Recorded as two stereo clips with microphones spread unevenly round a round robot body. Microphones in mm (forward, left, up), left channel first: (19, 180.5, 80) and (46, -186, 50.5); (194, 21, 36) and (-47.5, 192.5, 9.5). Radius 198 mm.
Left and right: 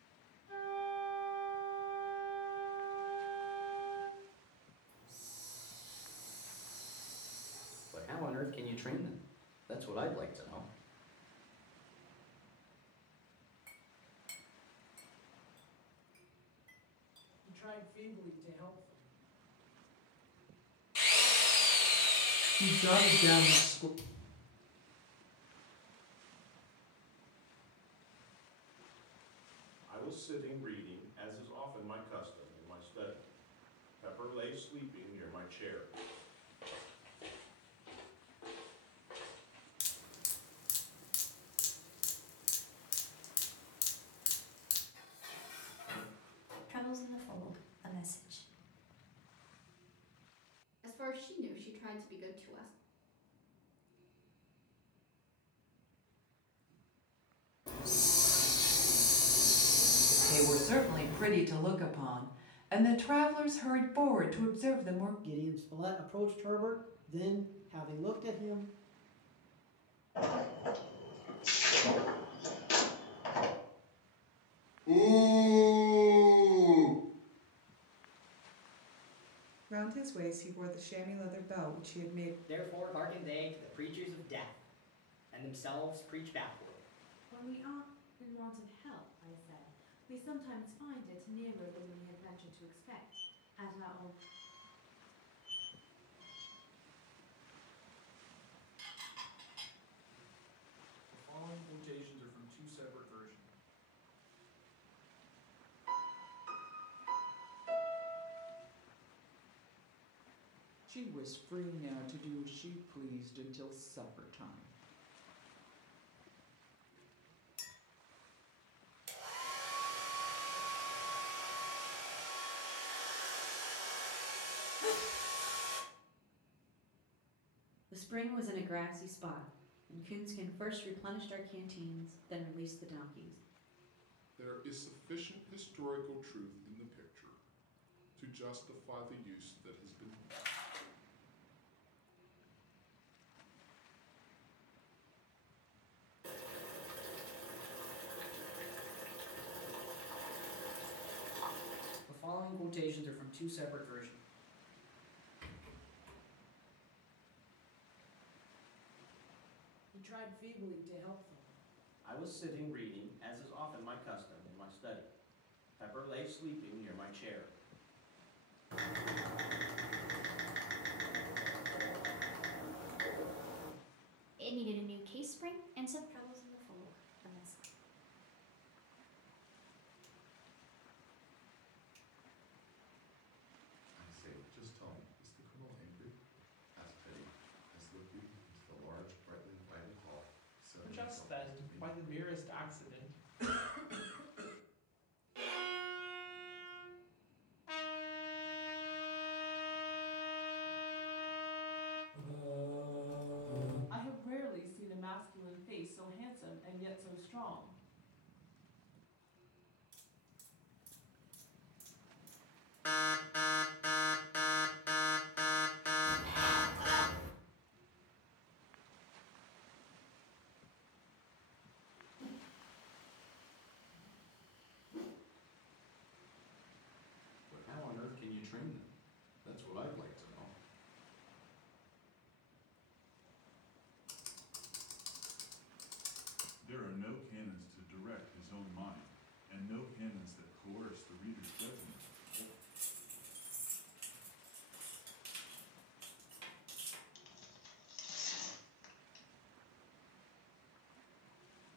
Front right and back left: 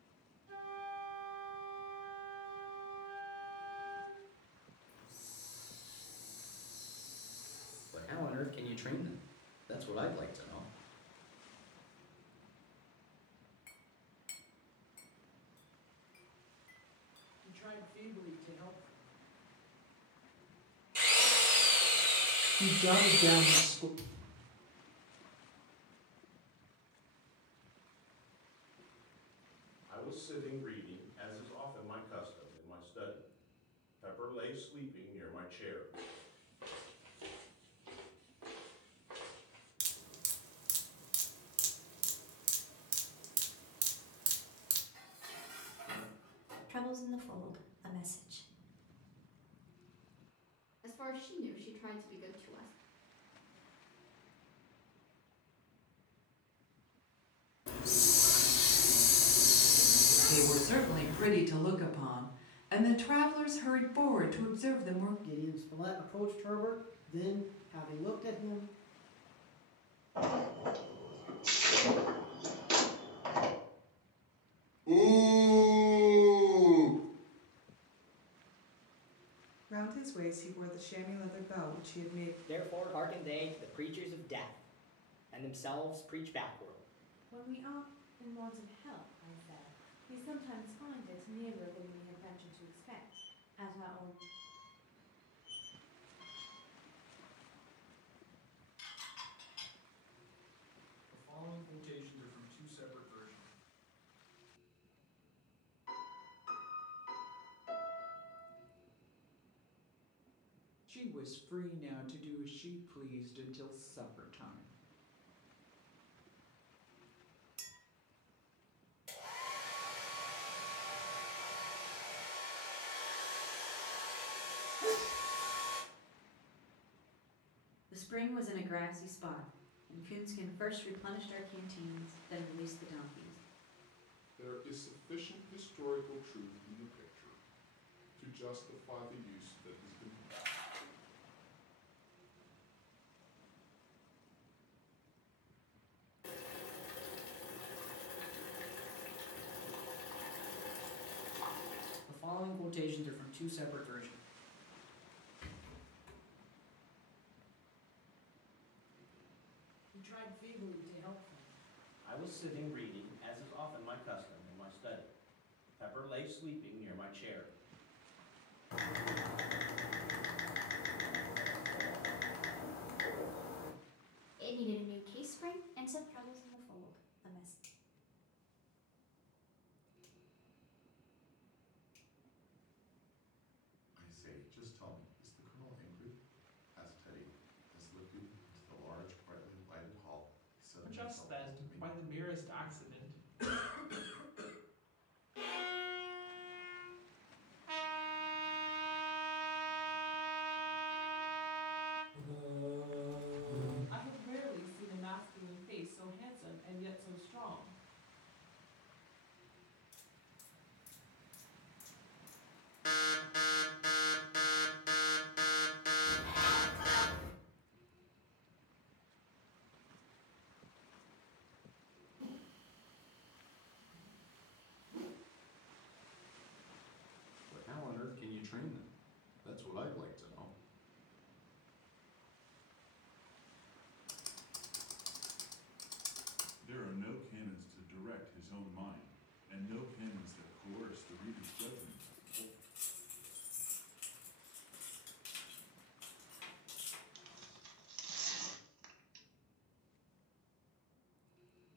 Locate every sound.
0.5 s a flute: 155° left, 1.2 m
4.9 s a hiss: 80° right, 2 m
7.9 s a man speaking: 5° left, 1.1 m
13.7 s a clink: 10° right, 1.3 m
17.4 s a woman speaking: 125° left, 2.5 m
20.9 s a drill: 100° left, 1.9 m
22.6 s a woman speaking: 100° left, 0.9 m
24.0 s a thud: 110° left, 1.7 m
29.9 s a man speaking: 100° right, 1.3 m
35.9 s footsteps: 125° right, 1.0 m; by 39.7 s 125° left, 2.5 m
39.8 s dripping: 140° left, 0.7 m
44.9 s dishes clattering: 125° left, 2 m
46.7 s a woman speaking: 120° left, 1.8 m
50.8 s a woman speaking: 115° right, 1.3 m
57.7 s a hiss: 15° left, 0.7 m
60.3 s a woman speaking: 5° right, 1.3 m
65.2 s a man speaking: 55° right, 0.7 m
70.2 s a splash: 120° left, 2.5 m
74.9 s a shout: 120° left, 2.5 m
79.7 s a woman speaking: 55° right, 0.7 m
82.5 s a man speaking: 45° left, 1.0 m
87.3 s a woman speaking: 120° left, 1.2 m
93.1 s a squeak: 10° left, 1.0 m
98.8 s dishes clattering: 65° right, 1.8 m
101.1 s a man speaking: 60° right, 2 m
105.9 s a piano: 70° right, 0.8 m
110.9 s a woman speaking: 140° right, 0.7 m
117.6 s a clink: 125° left, 0.7 m
119.1 s a hair dryer: 130° right, 0.8 m
124.8 s a sneeze: 80° left, 0.7 m
127.9 s a woman speaking: 20° right, 1.0 m
134.4 s a man speaking: 100° right, 0.8 m
140.3 s a splash: 145° left, 0.7 m
146.2 s boiling: 35° right, 1.2 m
152.1 s a man speaking: 30° left, 1.2 m
155.4 s a rattle: 80° right, 2 m
159.9 s a woman speaking: 65° right, 1.8 m
162.0 s a man speaking: 165° right, 1.5 m
168.7 s typing on a keyboard: 25° right, 1.0 m
174.4 s a woman speaking: 110° right, 0.6 m
176.1 s a woman speaking: 55° right, 1.8 m
177.6 s a finger snap: 70° right, 2 m
184.0 s a man speaking: 40° right, 2 m
190.8 s a woman speaking: 165° left, 1.2 m
193.4 s a cough: 25° right, 1.6 m
195.3 s a violin: 70° right, 1.0 m
197.7 s a trumpet: 115° left, 0.7 m
202.1 s singing: 160° left, 1.4 m
203.9 s a woman speaking: straight behind, 1.4 m
209.9 s dripping: 60° right, 2 m
212.8 s an alarm: 5° left, 1.0 m
216.1 s a bird: 65° right, 0.9 m
222.2 s a whoosh: 140° left, 0.9 m
227.5 s a man speaking: 50° left, 1.3 m
234.1 s typing on a keyboard: 45° left, 0.8 m
236.6 s a man speaking: 80° left, 1.8 m
241.4 s keys jangling: 50° right, 1.3 m
247.2 s tearing paper: 125° left, 0.6 m